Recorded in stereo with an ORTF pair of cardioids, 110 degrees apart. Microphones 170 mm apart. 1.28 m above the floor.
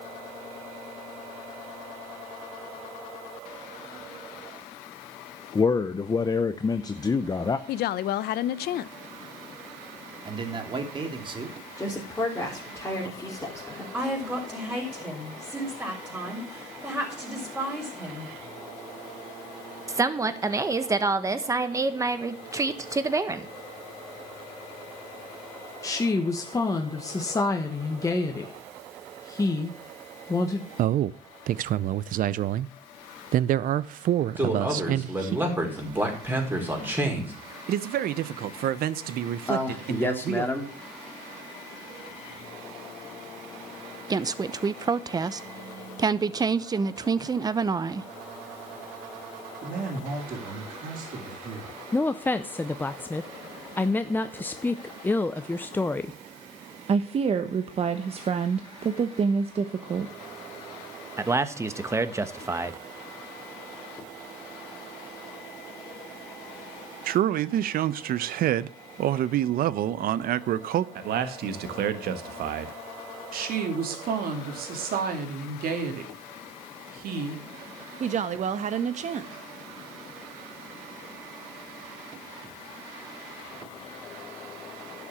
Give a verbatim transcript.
Word of what Eric meant to do got out. He jolly well hadn't a chance. And in that white bathing suit, Joseph Poorgrass retired a few steps from him. I have got to hate him since that time, perhaps to despise him. Somewhat amazed at all this, I made my retreat to the Baron. She was fond of society and gaiety. He wanted... Oh, thinks Twemlow with his eyes rolling. Then there are four Still of us, others and led he... leopards and black panthers on chains. It is very difficult for events to be reflected uh, in yes, their madam. Against which we protest, can be changed in the twinkling of an eye. The man halted and trusted him. No offense, said the blacksmith. I meant not to speak ill of your story. I fear, replied his friend, that the thing is difficult. At last he is declared justified. Surely this youngster's head ought to be level on agriculture. At last he is declared justified. She was fond of society and gaiety. He... He jolly well hadn't a chance.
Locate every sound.
5.5 s a man speaking: 25° left, 0.8 m
7.7 s a woman speaking: 70° left, 0.8 m
10.2 s a man speaking: 30° right, 2.5 m
11.8 s a woman speaking: 15° left, 4 m
13.9 s a woman speaking: 10° right, 5.5 m
19.9 s a woman speaking: 20° right, 1.5 m
25.8 s a woman speaking: 20° left, 1.5 m
30.8 s a man speaking: 55° right, 0.5 m
34.4 s a man speaking: 10° right, 5 m
37.7 s a man speaking: 65° right, 1.1 m
39.5 s a man speaking: 10° left, 3 m
44.1 s a woman speaking: 25° right, 0.7 m
49.6 s a man speaking: 55° right, 4 m
51.9 s a woman speaking: 10° left, 0.6 m
56.9 s a woman speaking: 35° right, 1.0 m
61.2 s a man speaking: 15° right, 1.1 m
67.1 s a man speaking: 60° right, 0.8 m
71.0 s a man speaking: 70° right, 1.6 m
73.3 s a woman speaking: 60° right, 3 m
78.0 s a woman speaking: 45° right, 1.3 m